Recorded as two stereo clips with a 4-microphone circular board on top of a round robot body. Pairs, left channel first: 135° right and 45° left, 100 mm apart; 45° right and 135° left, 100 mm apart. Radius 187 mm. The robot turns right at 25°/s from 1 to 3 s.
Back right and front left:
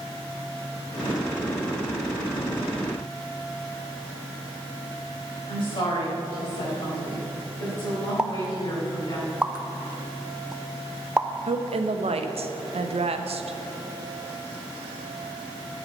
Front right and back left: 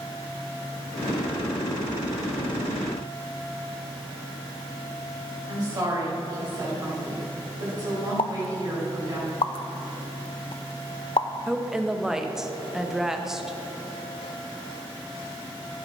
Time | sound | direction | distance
5.5 | a woman speaking | 175° right | 4.5 m
8.2 | a pop | 35° right | 0.8 m
11.5 | a woman speaking | 50° left | 1.1 m